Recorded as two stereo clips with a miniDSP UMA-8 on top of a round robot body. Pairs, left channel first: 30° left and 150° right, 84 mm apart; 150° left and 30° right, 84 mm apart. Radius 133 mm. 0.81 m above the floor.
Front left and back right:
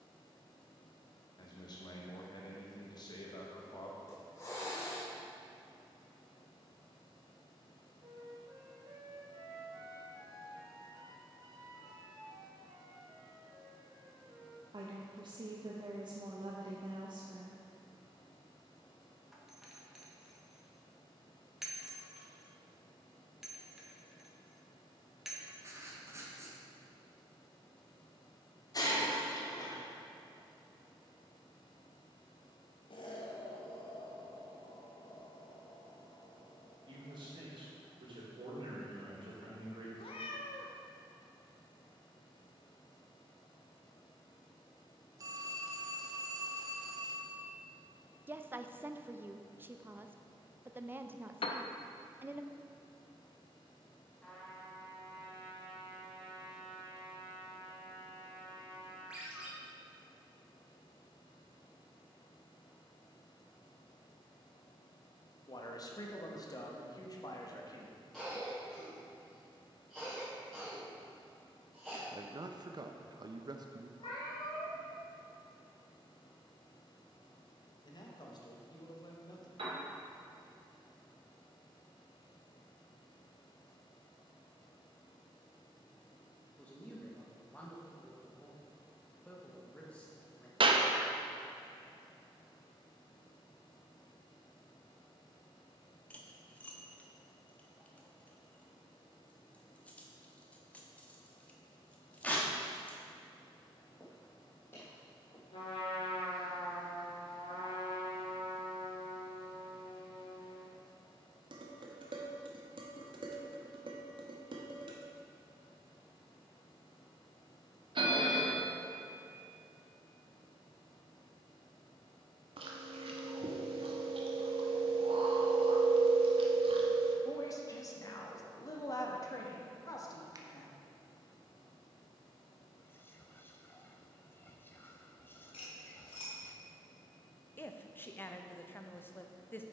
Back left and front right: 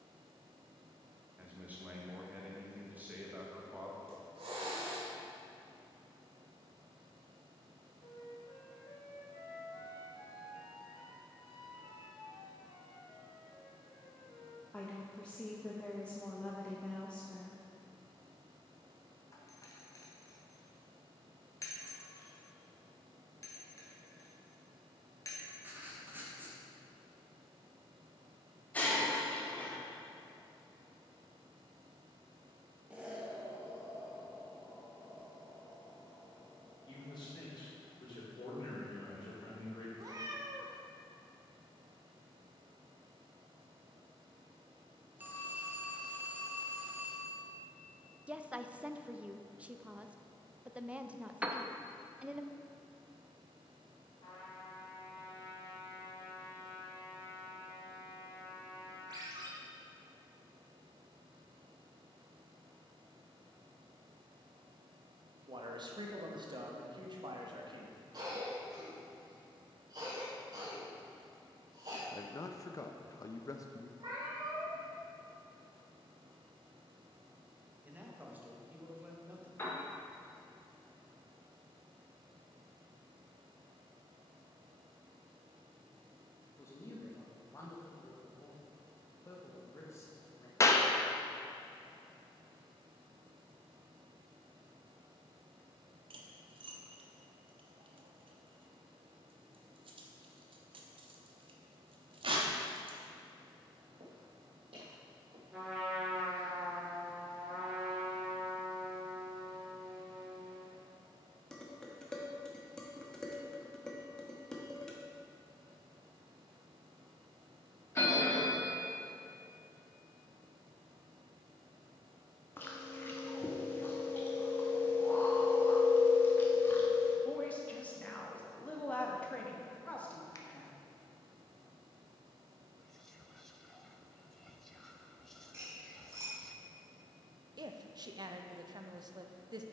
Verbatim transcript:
Has Miz Langmore had anything to say about her father? I don't perceive that there is more levity than elsewhere. Even the Sphinx, which had ordinary crimes, are found in great beauty. Yes, I sent for you, she paused, but the man did not speak, and in a... Water is sprinkled on the stone, huge fires are kindled. I've not forgotten how you rescued me. In that costume, you would have learned nothing. It was new ring, wonderful purple, purple rips. If, she added with a tremulous lip, this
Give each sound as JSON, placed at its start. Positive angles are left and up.
{"t": 1.4, "sound": "a man speaking", "azimuth_deg": 40, "distance_m": 1.2}
{"t": 4.0, "sound": "a hiss", "azimuth_deg": -30, "distance_m": 1.0}
{"t": 8.0, "sound": "a flute", "azimuth_deg": 165, "distance_m": 1.9}
{"t": 14.7, "sound": "a woman speaking", "azimuth_deg": -135, "distance_m": 0.9}
{"t": 19.3, "sound": "a doorbell", "azimuth_deg": 125, "distance_m": 1.6}
{"t": 25.6, "sound": "writing", "azimuth_deg": -95, "distance_m": 1.7}
{"t": 28.7, "sound": "breaking glass", "azimuth_deg": 75, "distance_m": 1.3}
{"t": 32.9, "sound": "an explosion", "azimuth_deg": 45, "distance_m": 1.3}
{"t": 36.9, "sound": "a man speaking", "azimuth_deg": 180, "distance_m": 3.0}
{"t": 40.0, "sound": "a cat meowing", "azimuth_deg": 15, "distance_m": 0.5}
{"t": 45.2, "sound": "a phone ringing", "azimuth_deg": -100, "distance_m": 1.0}
{"t": 48.3, "sound": "a woman speaking", "azimuth_deg": -100, "distance_m": 0.6}
{"t": 51.4, "sound": "a piano", "azimuth_deg": 45, "distance_m": 0.6}
{"t": 54.2, "sound": "a trumpet", "azimuth_deg": 115, "distance_m": 2.5}
{"t": 59.1, "sound": "a ringtone", "azimuth_deg": -70, "distance_m": 0.9}
{"t": 65.5, "sound": "a man speaking", "azimuth_deg": -10, "distance_m": 1.2}
{"t": 68.1, "sound": "a cough", "azimuth_deg": -55, "distance_m": 1.6}
{"t": 72.1, "sound": "a man speaking", "azimuth_deg": -175, "distance_m": 0.6}
{"t": 74.0, "sound": "a cat meowing", "azimuth_deg": 10, "distance_m": 2.5}
{"t": 77.8, "sound": "a man speaking", "azimuth_deg": 35, "distance_m": 1.5}
{"t": 79.6, "sound": "a piano", "azimuth_deg": -150, "distance_m": 2.5}
{"t": 86.6, "sound": "a man speaking", "azimuth_deg": 100, "distance_m": 1.2}
{"t": 90.6, "sound": "a clap", "azimuth_deg": -155, "distance_m": 0.8}
{"t": 96.1, "sound": "cutlery clinking", "azimuth_deg": -45, "distance_m": 0.8}
{"t": 102.2, "sound": "tearing paper", "azimuth_deg": -45, "distance_m": 1.0}
{"t": 104.0, "sound": "footsteps", "azimuth_deg": -45, "distance_m": 2.5}
{"t": 105.5, "sound": "a trumpet", "azimuth_deg": 55, "distance_m": 2.5}
{"t": 111.5, "sound": "dishes clattering", "azimuth_deg": -130, "distance_m": 1.1}
{"t": 118.0, "sound": "a bell", "azimuth_deg": -155, "distance_m": 2.5}
{"t": 122.6, "sound": "chewing", "azimuth_deg": -145, "distance_m": 0.8}
{"t": 127.2, "sound": "a woman speaking", "azimuth_deg": 75, "distance_m": 1.1}
{"t": 130.3, "sound": "a finger snap", "azimuth_deg": -175, "distance_m": 1.1}
{"t": 132.8, "sound": "whispering", "azimuth_deg": 65, "distance_m": 0.7}
{"t": 135.5, "sound": "cutlery clinking", "azimuth_deg": 30, "distance_m": 1.8}
{"t": 137.6, "sound": "a woman speaking", "azimuth_deg": -30, "distance_m": 0.8}